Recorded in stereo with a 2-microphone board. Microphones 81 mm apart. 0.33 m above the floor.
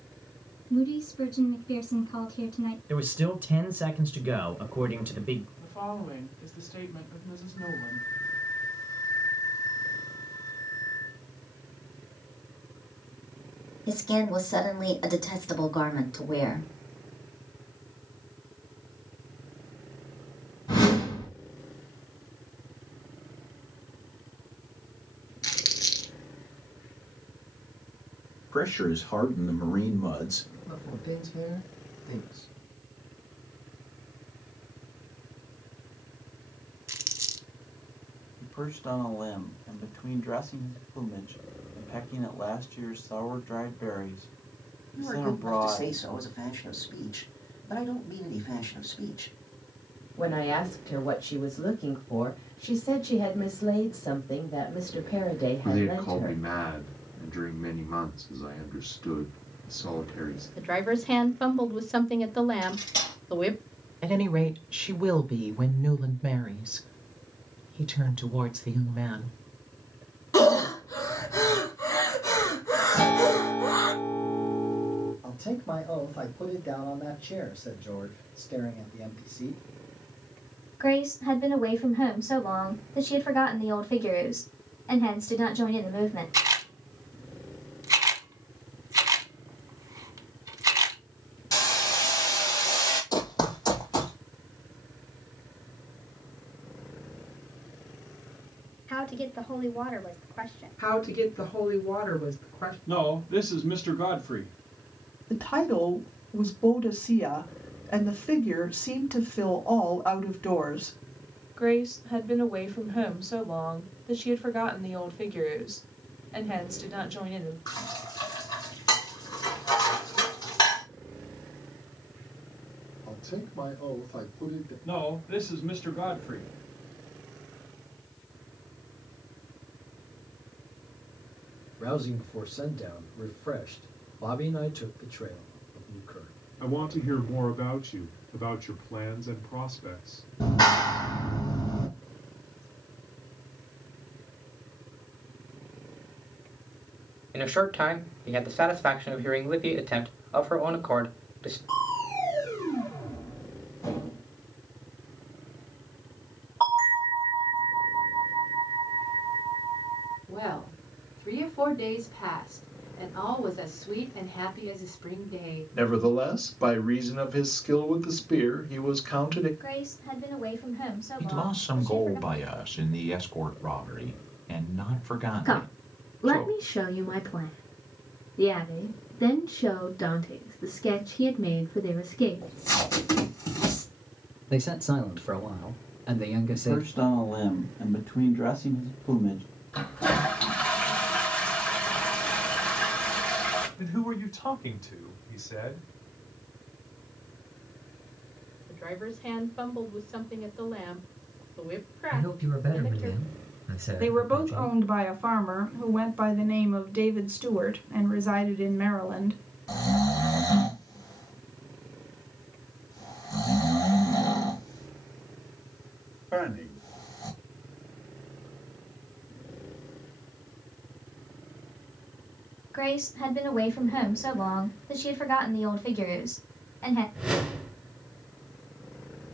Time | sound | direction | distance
0.7 | a woman speaking | 75° left (ahead or behind) | 3 m
2.9 | a man speaking | 25° right (ahead or behind) | 1.2 m
5.6 | a woman speaking | 35° left (ahead or behind) | 2.5 m
7.6 | a flute | 50° left (ahead or behind) | 2.5 m
13.9 | a woman speaking | 70° left (ahead or behind) | 2.5 m
20.7 | a whoosh | 65° left (ahead or behind) | 3 m
25.4 | crumpling | 60° left (ahead or behind) | 1.0 m
28.5 | a man speaking | 50° left (ahead or behind) | 2.5 m
30.7 | a man speaking | 65° left (ahead or behind) | 3 m
36.9 | crumpling | 40° right (ahead or behind) | 0.6 m
38.4 | a man speaking | 35° left (ahead or behind) | 1.1 m
45.0 | a man speaking | 45° left (ahead or behind) | 2.5 m
50.2 | a woman speaking | 50° left (ahead or behind) | 2.5 m
55.6 | a man speaking | 65° left (ahead or behind) | 3 m
60.6 | a woman speaking | 5° left (ahead or behind) | 0.9 m
62.6 | cutlery clinking | 75° left (ahead or behind) | 2.5 m
64.0 | a woman speaking | 15° right (ahead or behind) | 0.9 m
70.3 | breathing | 45° left (ahead or behind) | 0.8 m
72.9 | a guitar | 25° left (ahead or behind) | 1.2 m
75.2 | a man speaking | 25° left (ahead or behind) | 1.4 m
80.8 | a woman speaking | 35° left (ahead or behind) | 2.5 m
86.3 | a camera shutter | 45° right (ahead or behind) | 0.7 m
91.5 | hammering | 55° left (ahead or behind) | 2.0 m
93.1 | running footsteps | 60° left (ahead or behind) | 0.5 m
98.9 | a woman speaking | 15° left (ahead or behind) | 1.0 m
100.8 | a woman speaking | 45° left (ahead or behind) | 3.5 m
102.9 | a man speaking | 60° left (ahead or behind) | 2.5 m
105.3 | a woman speaking | 20° left (ahead or behind) | 1.1 m
111.6 | a woman speaking | 5° right (ahead or behind) | 1.3 m
117.7 | dishes clattering | 70° left (ahead or behind) | 1.9 m
123.0 | a man speaking | 75° left (ahead or behind) | 3 m
124.8 | a man speaking | 30° left (ahead or behind) | 1.8 m
131.8 | a man speaking | 55° left (ahead or behind) | 3 m
136.6 | a man speaking | 60° left (ahead or behind) | 3 m
140.4 | a clap | 70° left (ahead or behind) | 2 m
147.3 | a man speaking | 15° right (ahead or behind) | 1.1 m
151.7 | crushing | 45° left (ahead or behind) | 2 m
156.6 | a bell | 40° left (ahead or behind) | 1.9 m
160.3 | a woman speaking | 50° left (ahead or behind) | 3.5 m
165.7 | a man speaking | 5° left (ahead or behind) | 1.3 m
169.6 | a woman speaking | 40° left (ahead or behind) | 2 m
171.2 | a man speaking | 5° left (ahead or behind) | 1.2 m
175.4 | a woman speaking | 60° left (ahead or behind) | 3 m
182.4 | tape being pulled | 50° left (ahead or behind) | 3 m
184.5 | a man speaking | 15° right (ahead or behind) | 0.8 m
186.5 | a man speaking | 30° left (ahead or behind) | 1.2 m
189.7 | a toilet flushing | 15° left (ahead or behind) | 0.9 m
193.8 | a man speaking | 50° left (ahead or behind) | 1.9 m
198.7 | a woman speaking | 10° left (ahead or behind) | 1.4 m
202.1 | a man speaking | 30° right (ahead or behind) | 1.8 m
204.0 | a woman speaking | 25° right (ahead or behind) | 1.1 m
209.7 | snoring | 55° left (ahead or behind) | 1.3 m
216.3 | a man speaking | 10° left (ahead or behind) | 1.2 m
222.7 | a woman speaking | 35° left (ahead or behind) | 2 m
227.2 | a whoosh | 10° right (ahead or behind) | 1.7 m